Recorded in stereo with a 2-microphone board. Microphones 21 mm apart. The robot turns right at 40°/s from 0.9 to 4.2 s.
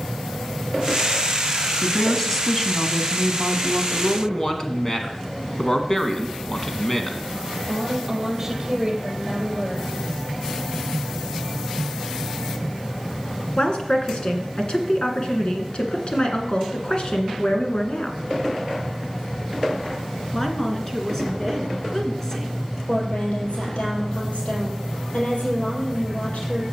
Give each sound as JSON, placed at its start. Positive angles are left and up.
{"t": 1.8, "sound": "a woman speaking", "side_deg": 20, "distance_m": 1.1}
{"t": 3.9, "sound": "a man speaking", "side_deg": 25, "distance_m": 1.5}
{"t": 7.7, "sound": "a woman speaking", "side_deg": -10, "distance_m": 4.0}
{"t": 13.6, "sound": "a woman speaking", "side_deg": 45, "distance_m": 2.0}
{"t": 20.3, "sound": "a woman speaking", "side_deg": 20, "distance_m": 2.5}
{"t": 22.9, "sound": "a woman speaking", "side_deg": 75, "distance_m": 4.5}